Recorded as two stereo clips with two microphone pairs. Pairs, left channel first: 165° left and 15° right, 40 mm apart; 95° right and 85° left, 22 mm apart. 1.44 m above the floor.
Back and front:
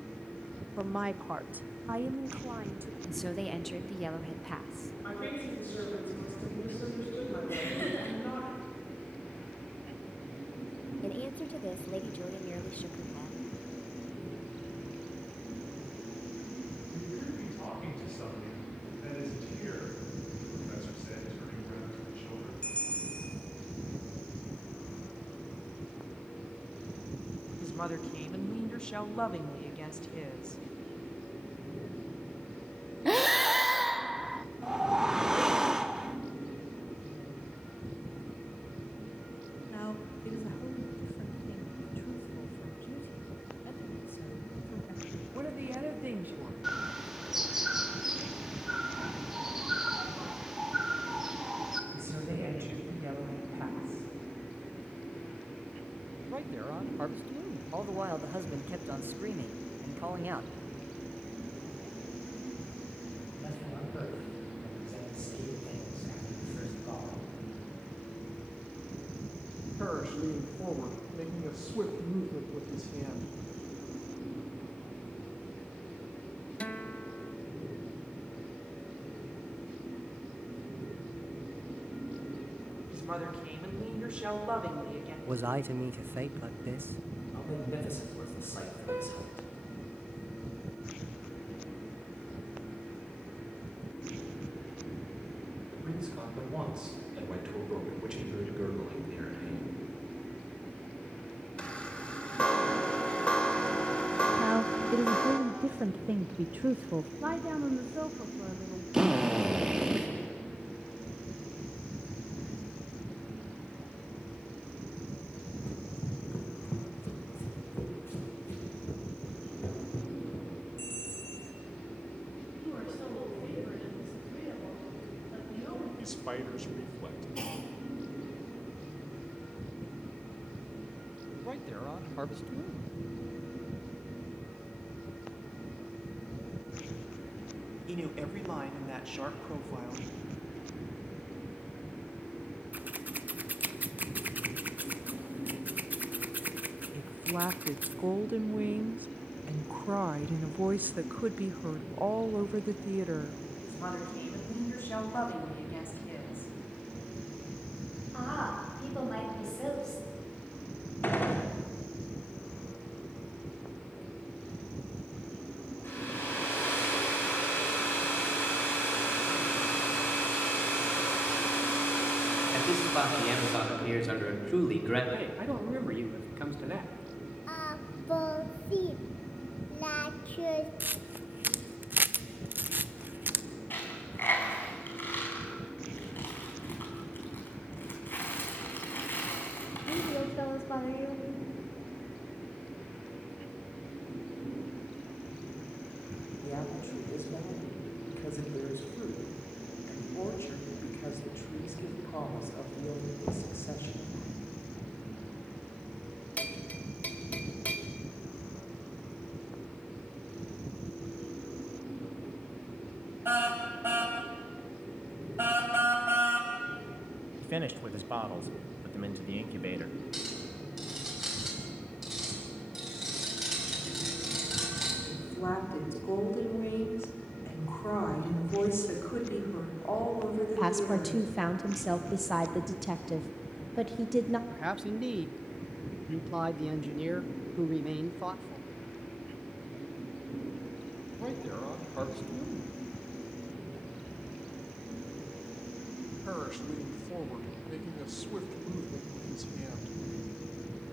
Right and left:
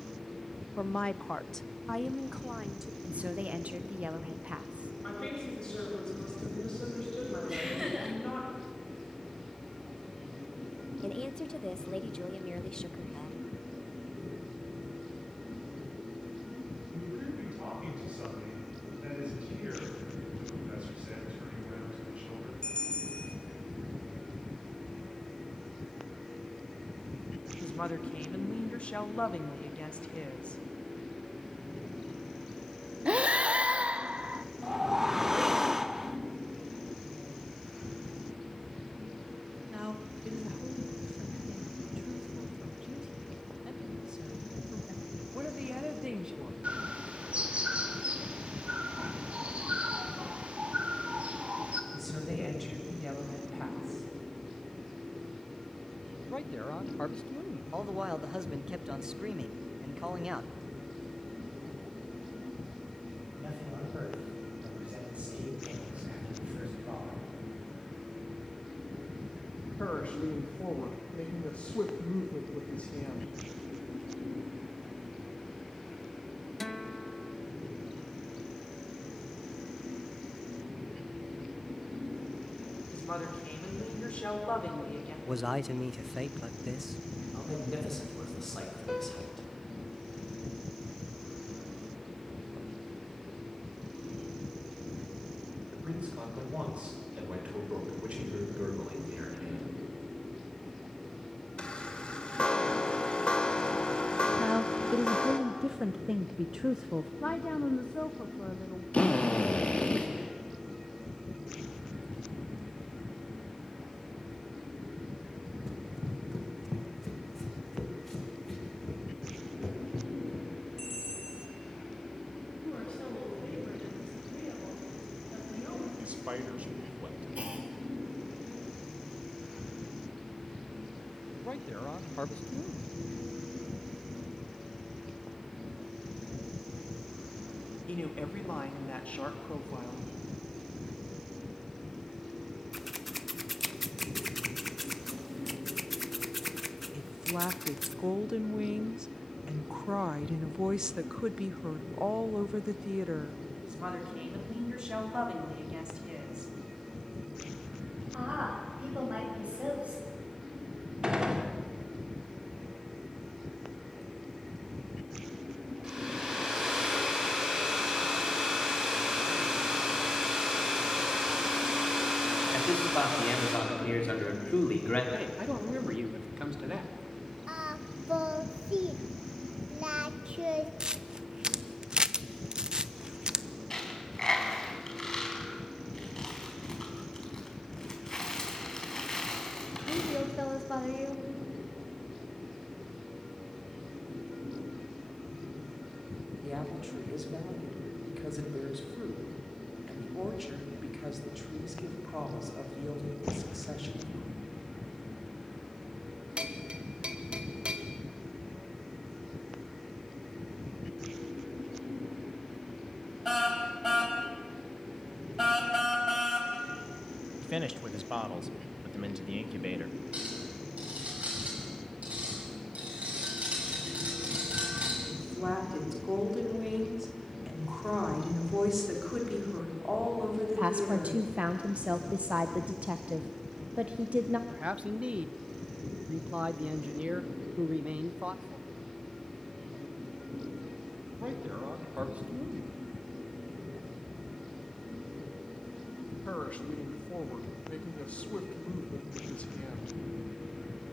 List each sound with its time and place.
0.8 s a woman speaking: 90° right, 0.5 m; by 2.9 s 10° left, 1.0 m
3.0 s a woman speaking: 85° left, 1.2 m
5.0 s a woman speaking: 150° right, 8 m
7.5 s laughter: 150° left, 6.5 m
11.0 s a woman speaking: 145° right, 0.7 m
16.9 s a man speaking: 110° left, 9.5 m
22.6 s a bell: 135° right, 1.6 m
27.6 s a woman speaking: 125° right, 1.3 m
33.0 s breathing: 75° left, 0.6 m
34.6 s a whoosh: 45° left, 0.9 m
39.7 s a woman speaking: 135° left, 1.8 m
45.3 s a woman speaking: 30° left, 1.2 m
46.6 s a bird: 70° left, 2.5 m
51.9 s a woman speaking: 10° right, 7 m
56.3 s a man speaking: 50° right, 0.6 m
57.7 s a man speaking: 25° left, 1.0 m
63.4 s a man speaking: 105° left, 9 m
69.8 s a woman speaking: 100° right, 2 m
76.6 s a guitar: 170° right, 0.7 m
82.9 s a woman speaking: 75° right, 4 m
85.3 s a man speaking: straight ahead, 0.7 m
87.3 s a man speaking: 175° right, 5 m
88.9 s a piano: straight ahead, 2.5 m
95.7 s a man speaking: 60° left, 5.5 m
101.6 s a chime: 135° right, 2.5 m
104.4 s a woman speaking: 25° left, 0.6 m
107.2 s a woman speaking: 65° right, 0.7 m
108.9 s a drill: 90° right, 3.5 m
115.7 s running footsteps: 155° left, 3 m; by 120.5 s 170° right, 7 m
120.8 s a bell: 175° right, 5.5 m
122.6 s a woman speaking: 135° right, 6.5 m
126.0 s a man speaking: 90° left, 1.9 m
127.3 s a clunk: 100° left, 2.5 m
131.4 s a man speaking: 100° right, 0.6 m
137.9 s a man speaking: 90° right, 2.5 m
142.7 s scissors: 10° right, 0.8 m
146.9 s a woman speaking: 30° left, 0.5 m
153.6 s a woman speaking: 135° left, 4 m
158.1 s a woman speaking: 100° left, 7.5 m
161.0 s a gunshot: 130° left, 2 m
165.8 s a hair dryer: 140° left, 7 m
172.5 s a man speaking: 110° right, 4 m
175.1 s a man speaking: 30° left, 2.5 m
177.5 s singing: 120° left, 1.0 m
180.8 s a camera shutter: 30° left, 0.6 m
183.7 s a dropped coin: 165° right, 3.5 m
189.9 s a woman speaking: 175° left, 1.3 m
196.4 s a woman speaking: 170° left, 3.5 m
203.2 s knocking: 110° left, 1.4 m
206.4 s a bell: 120° left, 1.5 m
213.2 s a car horn: 5° left, 5 m
217.4 s a man speaking: 20° left, 1.0 m
220.1 s a clink: 70° left, 6 m
225.1 s a woman speaking: 165° left, 4.5 m
230.6 s a woman speaking: 80° left, 0.9 m
234.5 s a man speaking: 60° left, 0.8 m
241.2 s a man speaking: 85° left, 2.5 m
246.2 s a woman speaking: 100° right, 2.0 m